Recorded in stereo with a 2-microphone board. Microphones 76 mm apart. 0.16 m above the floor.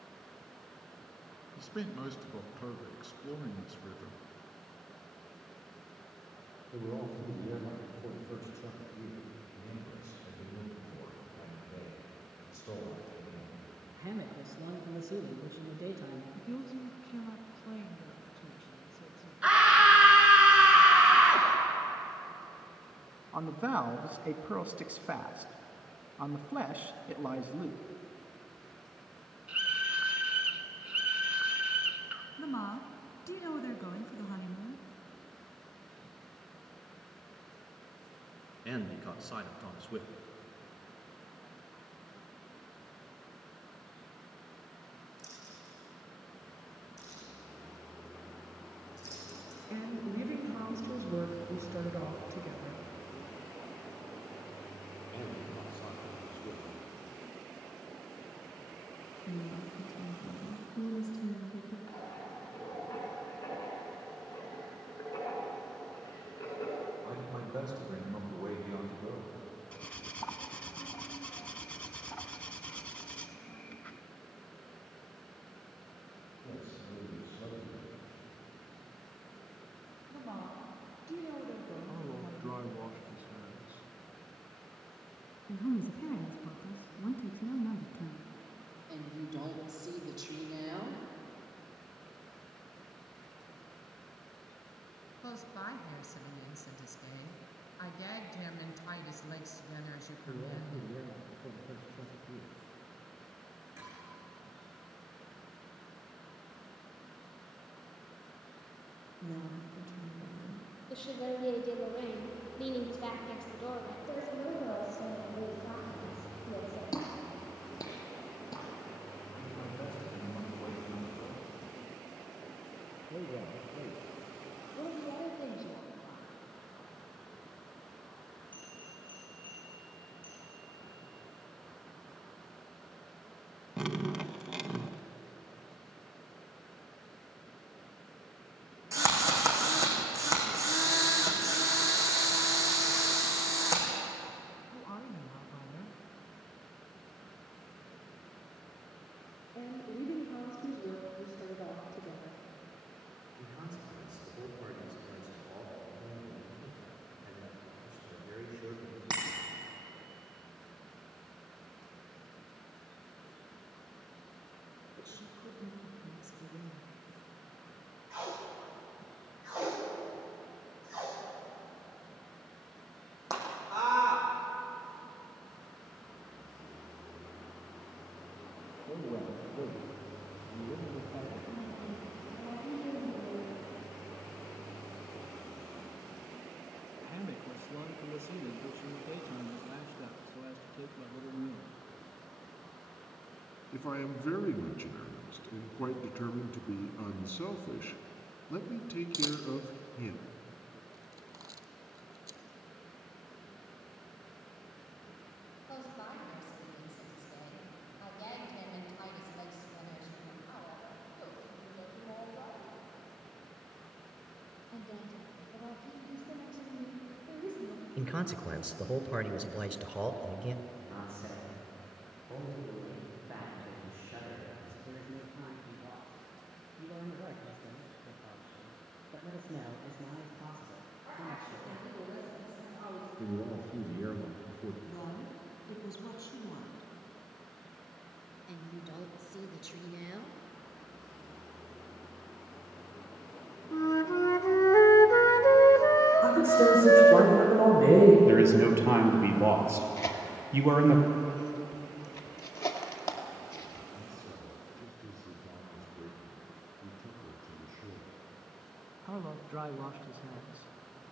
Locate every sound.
1.6 s a man speaking: centre (ahead or behind), 1.8 m
6.7 s a man speaking: 50° right (ahead or behind), 5 m
9.6 s a man speaking: 35° left (ahead or behind), 7.5 m
14.0 s a man speaking: 50° right (ahead or behind), 2.0 m
16.4 s a woman speaking: 5° left (ahead or behind), 1.3 m
19.4 s a scream: 15° right (ahead or behind), 2 m
23.3 s a man speaking: 20° right (ahead or behind), 1.0 m
29.5 s a scream: 15° right (ahead or behind), 1.7 m
32.4 s a woman speaking: 45° left (ahead or behind), 1.3 m
38.6 s a man speaking: 5° right (ahead or behind), 1.7 m
45.2 s keys jangling: 45° left (ahead or behind), 7.5 m
49.7 s a woman speaking: 40° right (ahead or behind), 3 m
55.1 s a man speaking: 30° left (ahead or behind), 4 m
59.3 s a woman speaking: 50° left (ahead or behind), 3 m
61.9 s writing: 45° left (ahead or behind), 8 m
67.0 s a man speaking: 65° right (ahead or behind), 6.5 m
69.7 s cutlery clinking: 20° left (ahead or behind), 0.9 m
76.4 s a man speaking: 35° left (ahead or behind), 10 m
80.1 s a woman speaking: 35° right (ahead or behind), 4.5 m
81.9 s a man speaking: 25° right (ahead or behind), 1.3 m
85.5 s a woman speaking: 25° left (ahead or behind), 1.8 m
88.9 s a woman speaking: 65° right (ahead or behind), 5 m
95.2 s a woman speaking: 50° left (ahead or behind), 1.5 m
100.3 s a man speaking: 15° right (ahead or behind), 1.9 m
103.8 s dishes clattering: 45° right (ahead or behind), 9 m
109.2 s a woman speaking: 35° right (ahead or behind), 5 m
110.9 s a woman speaking: 10° left (ahead or behind), 5.5 m
114.1 s a woman speaking: 50° left (ahead or behind), 8.5 m
116.9 s a clap: 55° left (ahead or behind), 4 m
119.3 s a man speaking: 10° left (ahead or behind), 8 m
123.1 s a man speaking: 30° right (ahead or behind), 2.5 m
124.8 s a woman speaking: 50° left (ahead or behind), 6.5 m
128.5 s a bell: 20° left (ahead or behind), 6.5 m
133.8 s dripping: 10° right (ahead or behind), 0.9 m
138.9 s a drill: 45° right (ahead or behind), 4 m
144.7 s a woman speaking: 35° left (ahead or behind), 1.2 m
149.6 s a woman speaking: 35° left (ahead or behind), 2 m
153.4 s a man speaking: 60° right (ahead or behind), 9.5 m
159.1 s a bicycle bell: 75° right (ahead or behind), 4.5 m
165.0 s a woman speaking: 60° right (ahead or behind), 3.5 m
168.1 s tape being pulled: 25° right (ahead or behind), 7 m
173.3 s a scream: 50° right (ahead or behind), 8 m
178.9 s a man speaking: 5° left (ahead or behind), 3.5 m
181.5 s a woman speaking: 10° left (ahead or behind), 9 m
187.0 s a man speaking: 35° right (ahead or behind), 1.2 m
193.7 s a man speaking: 25° left (ahead or behind), 1.3 m
199.1 s a camera shutter: 60° right (ahead or behind), 0.8 m
205.7 s a woman speaking: 40° left (ahead or behind), 6 m
210.5 s a woman speaking: 40° left (ahead or behind), 6 m
214.7 s a woman speaking: centre (ahead or behind), 6 m
216.0 s a woman speaking: 75° right (ahead or behind), 7 m
218.0 s a man speaking: 15° right (ahead or behind), 1.5 m
220.6 s a man speaking: 30° right (ahead or behind), 8 m
224.8 s a man speaking: 30° right (ahead or behind), 3.5 m
231.1 s a woman speaking: 70° right (ahead or behind), 6.5 m
233.2 s a man speaking: 30° right (ahead or behind), 2.5 m
234.8 s a woman speaking: 45° left (ahead or behind), 4.5 m
238.5 s a woman speaking: 5° right (ahead or behind), 2.5 m
243.7 s a flute: 50° left (ahead or behind), 0.9 m
246.2 s a man speaking: 30° right (ahead or behind), 7.5 m
248.3 s a man speaking: 35° right (ahead or behind), 3 m
250.0 s tearing paper: 35° left (ahead or behind), 2.0 m
253.9 s a man speaking: 45° right (ahead or behind), 2.5 m
259.1 s a man speaking: 20° right (ahead or behind), 1.1 m